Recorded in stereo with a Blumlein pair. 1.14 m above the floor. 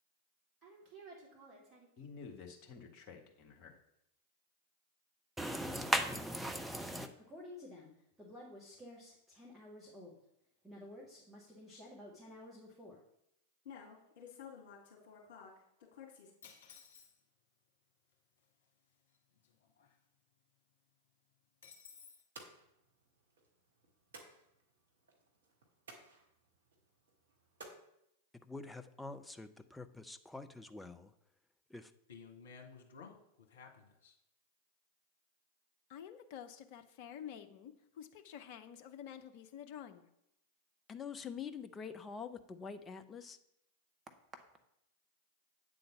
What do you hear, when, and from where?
0.6 s a woman speaking: 25° right, 4 m
2.0 s a man speaking: 35° left, 1.6 m
5.4 s ticking: 5° right, 0.6 m
7.2 s a woman speaking: 10° right, 1.7 m
13.7 s a woman speaking: 50° left, 2.5 m
16.4 s cutlery clinking: 60° left, 1.6 m
22.4 s hammering: 65° right, 1.7 m
28.3 s a man speaking: 5° left, 0.5 m
32.1 s a man speaking: 60° left, 1.5 m
35.9 s a woman speaking: 45° left, 0.7 m
40.9 s a man speaking: 20° left, 0.6 m
44.1 s a crack: 15° right, 0.8 m